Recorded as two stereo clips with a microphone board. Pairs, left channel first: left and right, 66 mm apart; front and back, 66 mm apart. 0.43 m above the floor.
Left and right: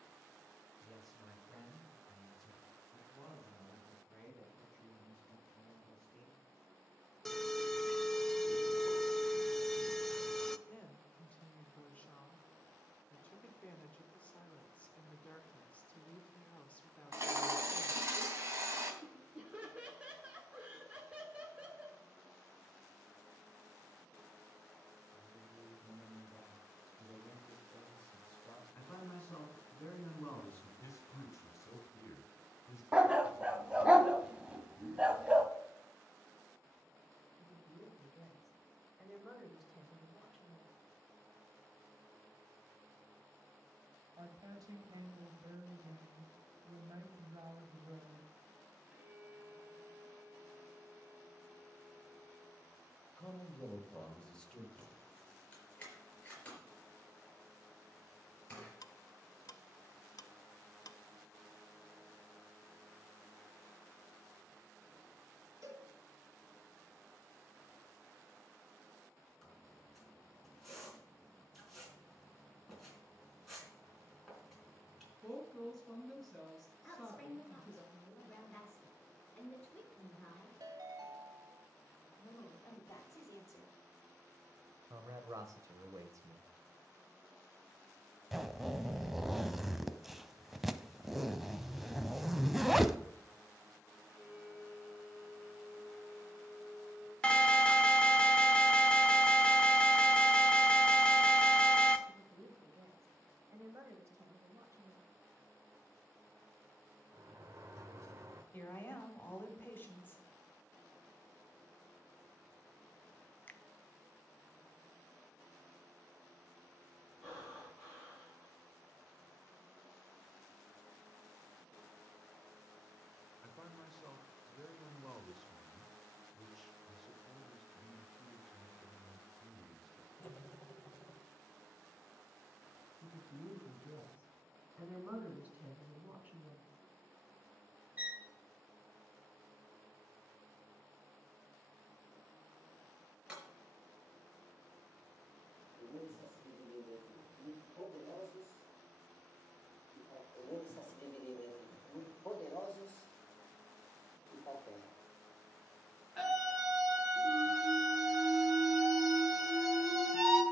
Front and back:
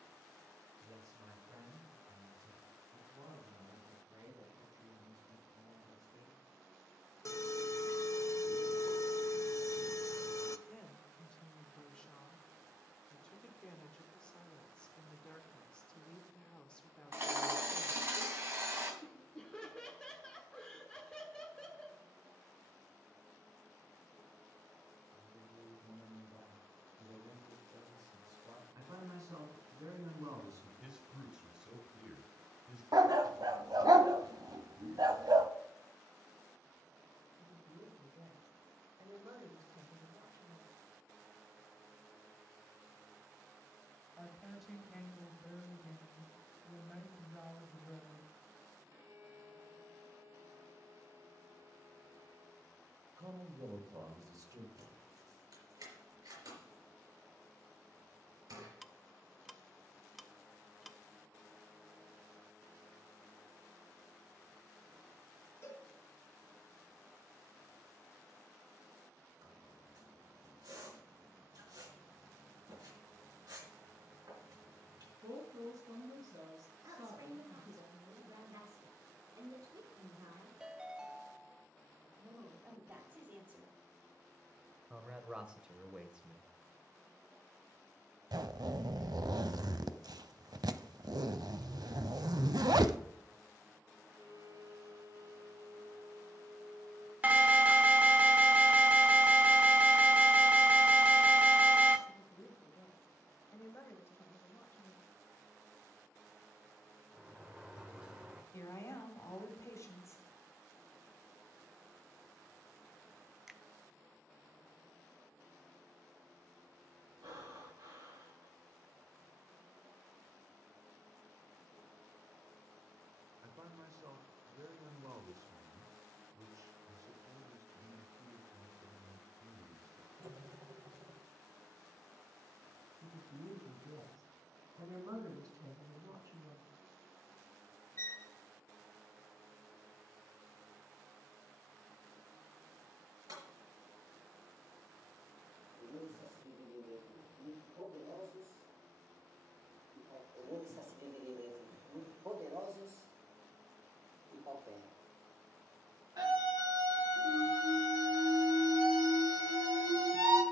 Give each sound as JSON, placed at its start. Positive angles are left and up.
{"t": 0.8, "sound": "a man speaking", "azimuth_deg": 180, "distance_m": 1.8}
{"t": 7.2, "sound": "an alarm", "azimuth_deg": 5, "distance_m": 0.6}
{"t": 10.7, "sound": "a woman speaking", "azimuth_deg": 55, "distance_m": 1.2}
{"t": 17.1, "sound": "hammering", "azimuth_deg": -135, "distance_m": 3.0}
{"t": 19.0, "sound": "laughter", "azimuth_deg": -60, "distance_m": 1.3}
{"t": 25.1, "sound": "a man speaking", "azimuth_deg": 165, "distance_m": 6.5}
{"t": 28.8, "sound": "a man speaking", "azimuth_deg": 155, "distance_m": 4.0}
{"t": 30.8, "sound": "a man speaking", "azimuth_deg": 105, "distance_m": 2.0}
{"t": 32.9, "sound": "a dog barking", "azimuth_deg": -160, "distance_m": 0.9}
{"t": 37.4, "sound": "a woman speaking", "azimuth_deg": 180, "distance_m": 2.5}
{"t": 44.2, "sound": "a woman speaking", "azimuth_deg": -90, "distance_m": 2.5}
{"t": 48.9, "sound": "a violin", "azimuth_deg": -155, "distance_m": 2.5}
{"t": 53.2, "sound": "a man speaking", "azimuth_deg": 165, "distance_m": 2.0}
{"t": 54.8, "sound": "keys jangling", "azimuth_deg": 160, "distance_m": 5.0}
{"t": 58.8, "sound": "ticking", "azimuth_deg": 90, "distance_m": 0.5}
{"t": 65.6, "sound": "a cowbell", "azimuth_deg": -50, "distance_m": 3.5}
{"t": 69.4, "sound": "a squeak", "azimuth_deg": 180, "distance_m": 4.0}
{"t": 75.2, "sound": "a woman speaking", "azimuth_deg": 180, "distance_m": 5.0}
{"t": 76.8, "sound": "a woman speaking", "azimuth_deg": 170, "distance_m": 6.0}
{"t": 80.6, "sound": "a ringtone", "azimuth_deg": -105, "distance_m": 0.9}
{"t": 82.2, "sound": "a woman speaking", "azimuth_deg": 130, "distance_m": 2.0}
{"t": 84.9, "sound": "a man speaking", "azimuth_deg": -110, "distance_m": 1.5}
{"t": 88.3, "sound": "a zipper", "azimuth_deg": -175, "distance_m": 0.5}
{"t": 94.1, "sound": "a violin", "azimuth_deg": 180, "distance_m": 5.0}
{"t": 97.2, "sound": "an alarm", "azimuth_deg": 145, "distance_m": 0.9}
{"t": 102.1, "sound": "a woman speaking", "azimuth_deg": -50, "distance_m": 2.0}
{"t": 107.1, "sound": "a sliding door", "azimuth_deg": -110, "distance_m": 1.3}
{"t": 108.5, "sound": "a woman speaking", "azimuth_deg": 35, "distance_m": 2.0}
{"t": 113.5, "sound": "a finger snap", "azimuth_deg": 100, "distance_m": 0.6}
{"t": 117.2, "sound": "breathing", "azimuth_deg": 180, "distance_m": 7.0}
{"t": 123.4, "sound": "a man speaking", "azimuth_deg": 180, "distance_m": 1.2}
{"t": 130.2, "sound": "cutlery clinking", "azimuth_deg": 150, "distance_m": 1.1}
{"t": 133.0, "sound": "a woman speaking", "azimuth_deg": -155, "distance_m": 4.0}
{"t": 138.0, "sound": "a violin", "azimuth_deg": -35, "distance_m": 1.0}
{"t": 143.3, "sound": "breaking glass", "azimuth_deg": -170, "distance_m": 5.0}
{"t": 145.7, "sound": "a man speaking", "azimuth_deg": 155, "distance_m": 4.0}
{"t": 150.3, "sound": "a man speaking", "azimuth_deg": 150, "distance_m": 2.0}
{"t": 156.2, "sound": "a scream", "azimuth_deg": 180, "distance_m": 3.5}